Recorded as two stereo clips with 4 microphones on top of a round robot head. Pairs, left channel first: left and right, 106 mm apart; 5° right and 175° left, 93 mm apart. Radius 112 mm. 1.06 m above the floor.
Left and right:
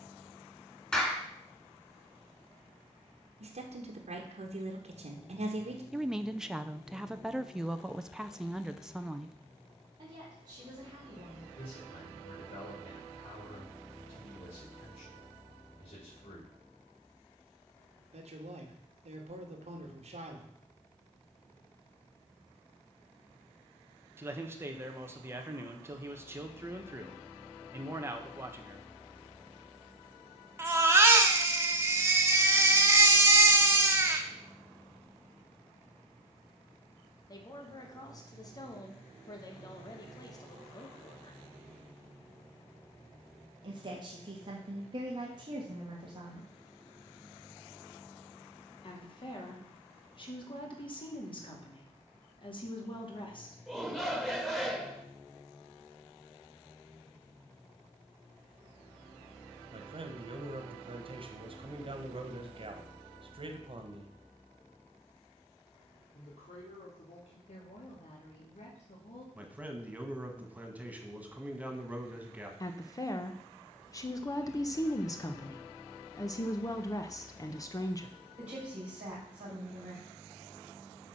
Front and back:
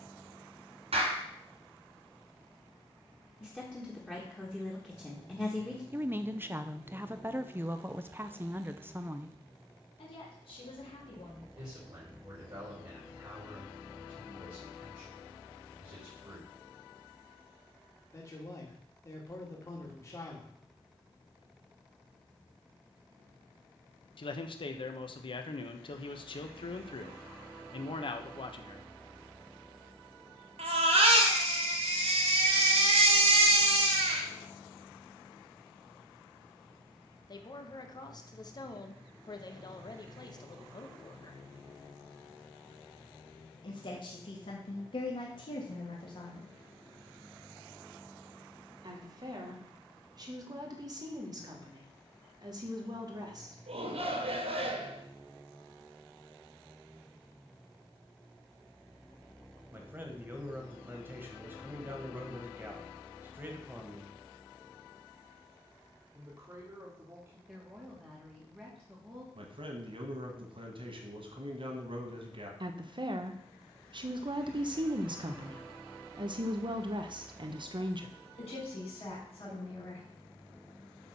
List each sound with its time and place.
0.9 s a clap: 170° left, 2.5 m
3.4 s a woman speaking: 85° right, 1.5 m
5.9 s a woman speaking: 170° right, 0.6 m
10.0 s a woman speaking: 35° right, 3.5 m
11.6 s a man speaking: 120° left, 4.5 m
18.1 s a man speaking: 65° right, 1.9 m
24.2 s a man speaking: 25° right, 1.2 m
30.6 s a baby crying: 160° right, 1.1 m
37.3 s a woman speaking: 35° left, 1.6 m
43.6 s a woman speaking: 40° right, 1.6 m
48.8 s a woman speaking: 130° left, 3 m
53.7 s a shout: straight behind, 1.9 m
59.7 s a man speaking: 120° right, 1.5 m
66.1 s a woman speaking: 115° left, 2.5 m
67.5 s a woman speaking: 105° left, 2.5 m
69.3 s a man speaking: 165° right, 1.8 m
72.6 s a woman speaking: 145° left, 0.8 m
78.4 s a woman speaking: 15° right, 6 m